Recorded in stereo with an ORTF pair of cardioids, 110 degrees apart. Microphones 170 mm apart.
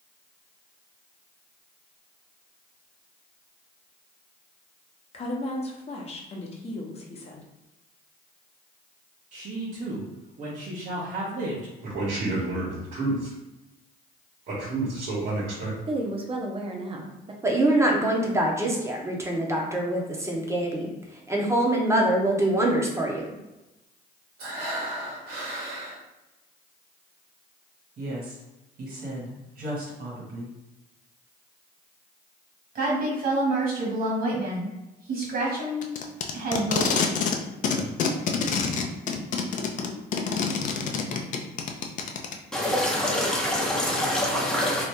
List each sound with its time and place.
5.1 s a woman speaking: 35° left, 0.9 m
9.3 s a man speaking: 50° right, 0.9 m
11.8 s a man speaking: 70° right, 1.4 m
15.8 s a woman speaking: 35° right, 0.8 m
17.4 s a woman speaking: 15° right, 0.9 m
24.4 s breathing: 65° right, 1.5 m
28.0 s a woman speaking: 55° right, 1.7 m
32.8 s a woman speaking: 60° right, 1.7 m
35.8 s tape being pulled: 50° left, 0.5 m
42.5 s dripping: 5° left, 0.7 m